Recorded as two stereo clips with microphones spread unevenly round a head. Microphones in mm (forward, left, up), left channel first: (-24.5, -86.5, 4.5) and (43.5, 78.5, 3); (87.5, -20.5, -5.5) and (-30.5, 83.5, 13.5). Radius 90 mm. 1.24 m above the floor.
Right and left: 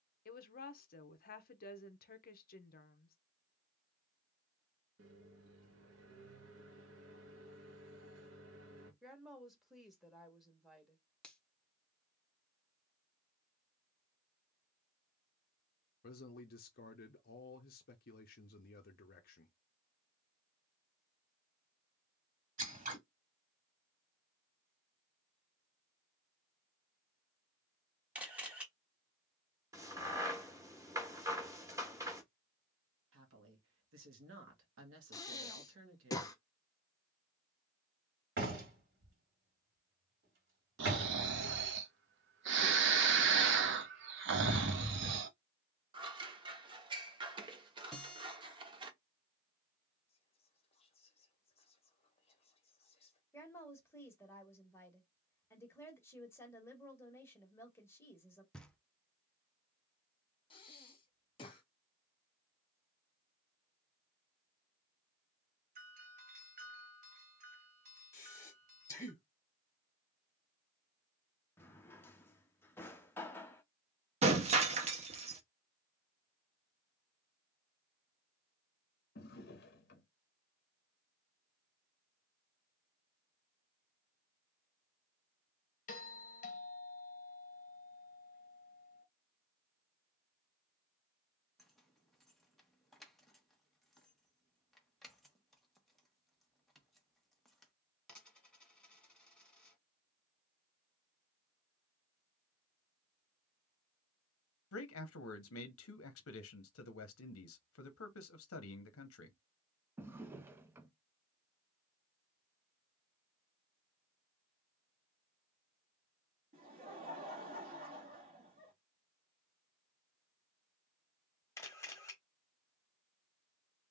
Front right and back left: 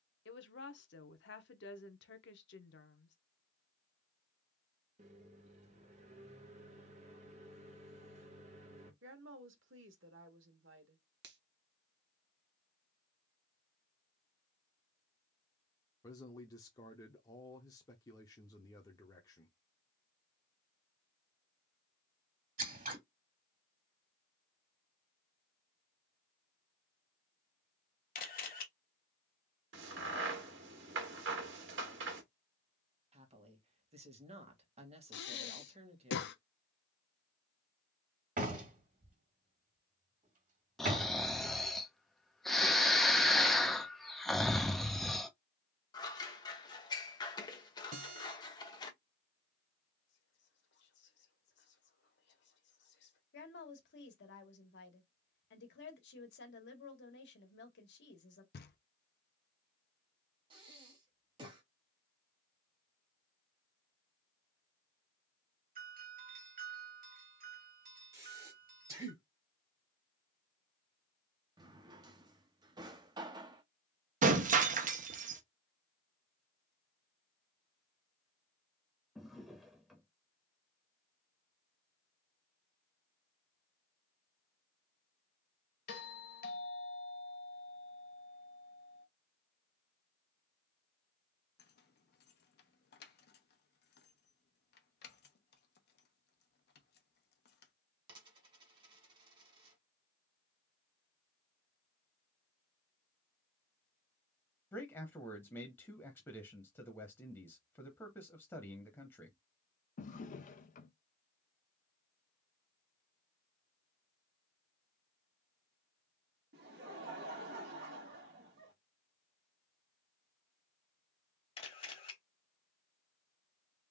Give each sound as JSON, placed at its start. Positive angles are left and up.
{"t": 0.2, "sound": "a woman speaking", "azimuth_deg": -70, "distance_m": 0.7}
{"t": 5.0, "sound": "a microwave", "azimuth_deg": 95, "distance_m": 1.4}
{"t": 9.0, "sound": "a woman speaking", "azimuth_deg": 155, "distance_m": 1.2}
{"t": 11.2, "sound": "a finger snap", "azimuth_deg": 165, "distance_m": 0.8}
{"t": 16.0, "sound": "a man speaking", "azimuth_deg": -100, "distance_m": 0.6}
{"t": 22.6, "sound": "scissors", "azimuth_deg": 115, "distance_m": 1.9}
{"t": 28.1, "sound": "a camera shutter", "azimuth_deg": -15, "distance_m": 1.3}
{"t": 29.7, "sound": "a crack", "azimuth_deg": 140, "distance_m": 1.4}
{"t": 33.1, "sound": "a woman speaking", "azimuth_deg": 90, "distance_m": 1.6}
{"t": 35.1, "sound": "breathing", "azimuth_deg": -40, "distance_m": 0.7}
{"t": 38.4, "sound": "a door slam", "azimuth_deg": 100, "distance_m": 1.9}
{"t": 40.8, "sound": "snoring", "azimuth_deg": 50, "distance_m": 0.9}
{"t": 45.9, "sound": "scissors", "azimuth_deg": 20, "distance_m": 0.9}
{"t": 47.9, "sound": "a guitar", "azimuth_deg": 160, "distance_m": 1.6}
{"t": 50.1, "sound": "whispering", "azimuth_deg": -55, "distance_m": 1.4}
{"t": 53.3, "sound": "a woman speaking", "azimuth_deg": -35, "distance_m": 1.5}
{"t": 58.5, "sound": "knocking", "azimuth_deg": -25, "distance_m": 0.7}
{"t": 60.5, "sound": "breathing", "azimuth_deg": -170, "distance_m": 1.0}
{"t": 65.8, "sound": "a doorbell", "azimuth_deg": 105, "distance_m": 1.9}
{"t": 68.1, "sound": "breathing", "azimuth_deg": -175, "distance_m": 1.3}
{"t": 71.6, "sound": "a drawer", "azimuth_deg": 175, "distance_m": 0.5}
{"t": 74.2, "sound": "breaking glass", "azimuth_deg": 120, "distance_m": 0.8}
{"t": 79.2, "sound": "a drawer", "azimuth_deg": -135, "distance_m": 0.7}
{"t": 85.9, "sound": "a doorbell", "azimuth_deg": -65, "distance_m": 1.1}
{"t": 91.6, "sound": "keys jangling", "azimuth_deg": -25, "distance_m": 1.0}
{"t": 98.1, "sound": "a dropped coin", "azimuth_deg": 165, "distance_m": 1.4}
{"t": 104.7, "sound": "a man speaking", "azimuth_deg": -120, "distance_m": 0.7}
{"t": 110.0, "sound": "a drawer", "azimuth_deg": -10, "distance_m": 0.6}
{"t": 116.5, "sound": "laughter", "azimuth_deg": 115, "distance_m": 1.3}
{"t": 121.6, "sound": "a camera shutter", "azimuth_deg": -60, "distance_m": 1.1}